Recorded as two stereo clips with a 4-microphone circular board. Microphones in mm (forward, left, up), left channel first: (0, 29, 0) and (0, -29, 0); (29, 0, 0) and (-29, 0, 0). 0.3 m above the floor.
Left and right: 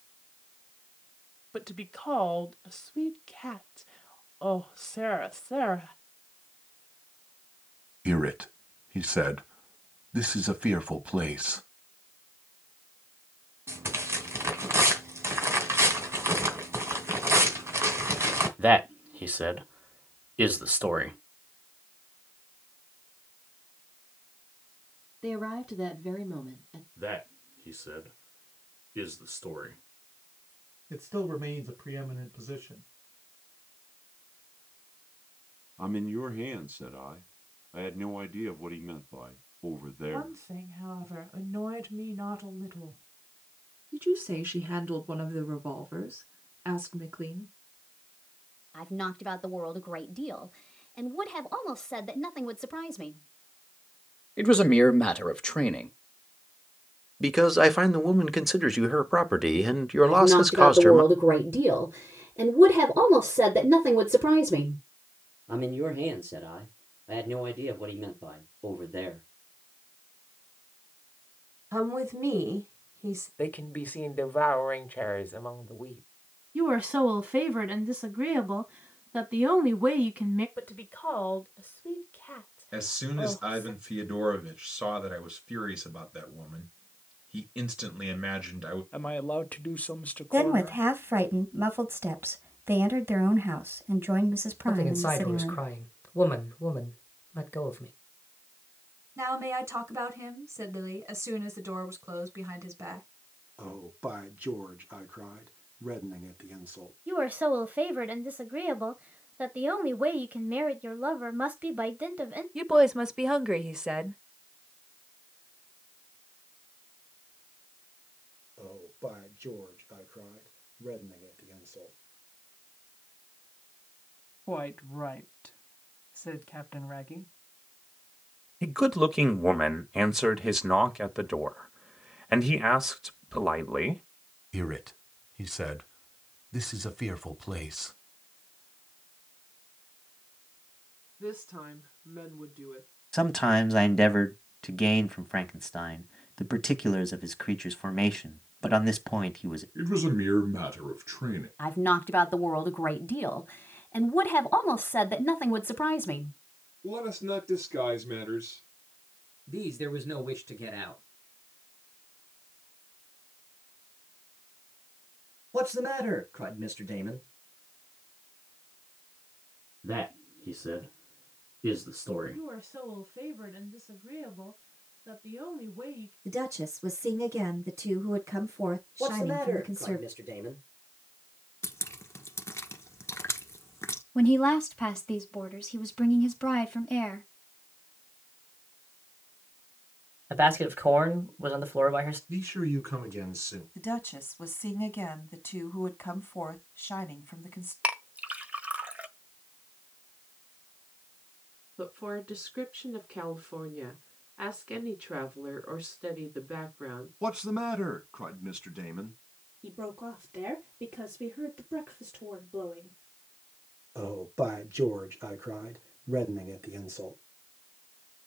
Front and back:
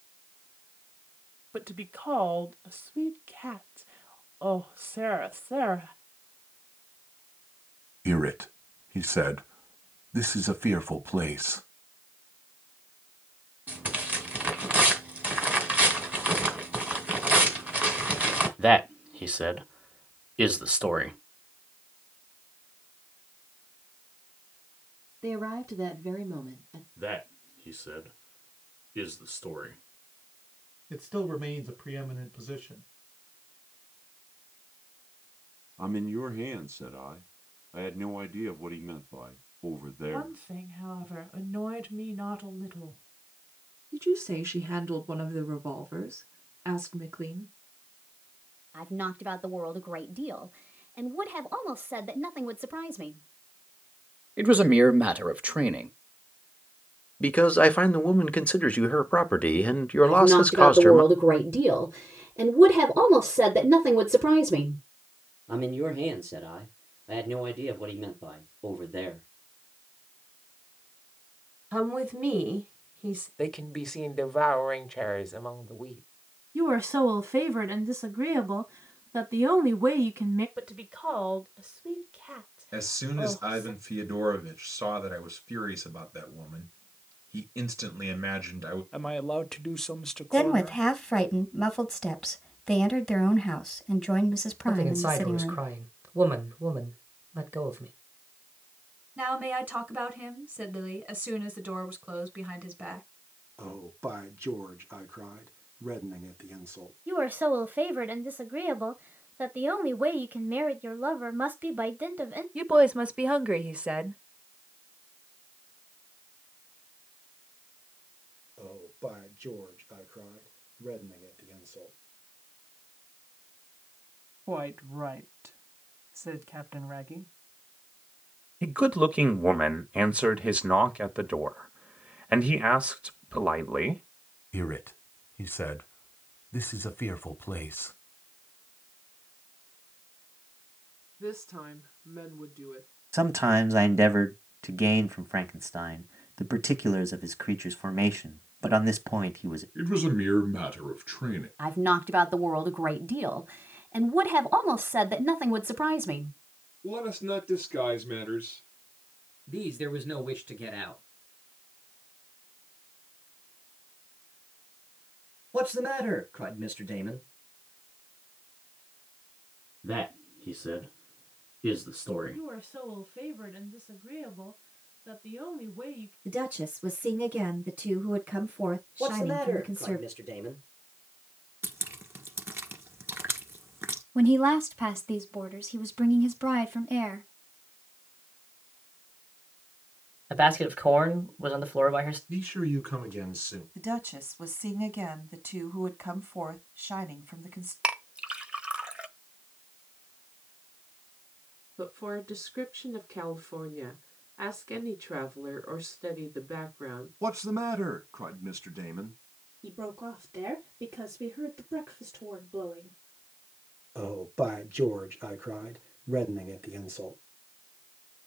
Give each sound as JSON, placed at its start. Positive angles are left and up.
{"t": 1.5, "sound": "a woman speaking", "azimuth_deg": 170, "distance_m": 1.5}
{"t": 8.1, "sound": "a man speaking", "azimuth_deg": -150, "distance_m": 1.6}
{"t": 13.7, "sound": "tearing paper", "azimuth_deg": -120, "distance_m": 2.5}
{"t": 18.6, "sound": "a man speaking", "azimuth_deg": -125, "distance_m": 1.3}
{"t": 25.2, "sound": "a woman speaking", "azimuth_deg": -160, "distance_m": 3.5}
{"t": 27.0, "sound": "a man speaking", "azimuth_deg": -130, "distance_m": 3.5}
{"t": 30.9, "sound": "a man speaking", "azimuth_deg": -120, "distance_m": 2.5}
{"t": 35.8, "sound": "a man speaking", "azimuth_deg": -145, "distance_m": 2.0}
{"t": 40.1, "sound": "a woman speaking", "azimuth_deg": -120, "distance_m": 2.5}
{"t": 43.9, "sound": "a woman speaking", "azimuth_deg": -145, "distance_m": 3.0}
{"t": 48.7, "sound": "a woman speaking", "azimuth_deg": 165, "distance_m": 1.6}
{"t": 54.4, "sound": "a man speaking", "azimuth_deg": 150, "distance_m": 1.1}
{"t": 57.2, "sound": "a man speaking", "azimuth_deg": -10, "distance_m": 0.9}
{"t": 60.0, "sound": "a woman speaking", "azimuth_deg": -140, "distance_m": 7.5}
{"t": 65.5, "sound": "a man speaking", "azimuth_deg": -135, "distance_m": 6.0}
{"t": 71.7, "sound": "a woman speaking", "azimuth_deg": -120, "distance_m": 2.5}
{"t": 73.4, "sound": "a woman speaking", "azimuth_deg": 80, "distance_m": 1.2}
{"t": 76.5, "sound": "a woman speaking", "azimuth_deg": -155, "distance_m": 2.0}
{"t": 80.6, "sound": "a woman speaking", "azimuth_deg": 125, "distance_m": 1.7}
{"t": 82.7, "sound": "a man speaking", "azimuth_deg": -160, "distance_m": 4.0}
{"t": 88.9, "sound": "a man speaking", "azimuth_deg": 75, "distance_m": 0.9}
{"t": 90.3, "sound": "a woman speaking", "azimuth_deg": -90, "distance_m": 1.6}
{"t": 94.7, "sound": "a man speaking", "azimuth_deg": 145, "distance_m": 2.5}
{"t": 99.2, "sound": "a woman speaking", "azimuth_deg": -120, "distance_m": 3.0}
{"t": 103.6, "sound": "a man speaking", "azimuth_deg": -145, "distance_m": 3.0}
{"t": 107.1, "sound": "a woman speaking", "azimuth_deg": -140, "distance_m": 1.2}
{"t": 112.5, "sound": "a woman speaking", "azimuth_deg": -150, "distance_m": 1.0}
{"t": 118.6, "sound": "a man speaking", "azimuth_deg": -135, "distance_m": 5.5}
{"t": 124.5, "sound": "a woman speaking", "azimuth_deg": 150, "distance_m": 1.6}
{"t": 128.6, "sound": "a man speaking", "azimuth_deg": -160, "distance_m": 1.0}
{"t": 134.5, "sound": "a man speaking", "azimuth_deg": -5, "distance_m": 1.3}
{"t": 141.2, "sound": "a woman speaking", "azimuth_deg": -145, "distance_m": 3.0}
{"t": 143.1, "sound": "a man speaking", "azimuth_deg": 175, "distance_m": 1.6}
{"t": 149.8, "sound": "a man speaking", "azimuth_deg": -120, "distance_m": 3.5}
{"t": 151.6, "sound": "a woman speaking", "azimuth_deg": 140, "distance_m": 1.6}
{"t": 156.8, "sound": "a man speaking", "azimuth_deg": -120, "distance_m": 7.0}
{"t": 159.5, "sound": "a man speaking", "azimuth_deg": -120, "distance_m": 3.5}
{"t": 165.5, "sound": "a man speaking", "azimuth_deg": -125, "distance_m": 6.0}
{"t": 169.8, "sound": "a man speaking", "azimuth_deg": -120, "distance_m": 5.0}
{"t": 172.3, "sound": "a woman speaking", "azimuth_deg": -120, "distance_m": 7.0}
{"t": 176.2, "sound": "a woman speaking", "azimuth_deg": -120, "distance_m": 6.5}
{"t": 179.0, "sound": "a man speaking", "azimuth_deg": -140, "distance_m": 7.5}
{"t": 181.6, "sound": "dripping", "azimuth_deg": 135, "distance_m": 1.3}
{"t": 184.2, "sound": "a woman speaking", "azimuth_deg": 165, "distance_m": 2.0}
{"t": 190.3, "sound": "a man speaking", "azimuth_deg": -125, "distance_m": 2.0}
{"t": 192.3, "sound": "a man speaking", "azimuth_deg": -130, "distance_m": 4.0}
{"t": 193.8, "sound": "a woman speaking", "azimuth_deg": 140, "distance_m": 2.5}
{"t": 197.8, "sound": "a clink", "azimuth_deg": -125, "distance_m": 1.0}
{"t": 201.8, "sound": "a woman speaking", "azimuth_deg": -155, "distance_m": 4.0}
{"t": 207.2, "sound": "a man speaking", "azimuth_deg": -160, "distance_m": 2.5}
{"t": 209.6, "sound": "a woman speaking", "azimuth_deg": -140, "distance_m": 5.0}
{"t": 213.9, "sound": "a man speaking", "azimuth_deg": -130, "distance_m": 6.5}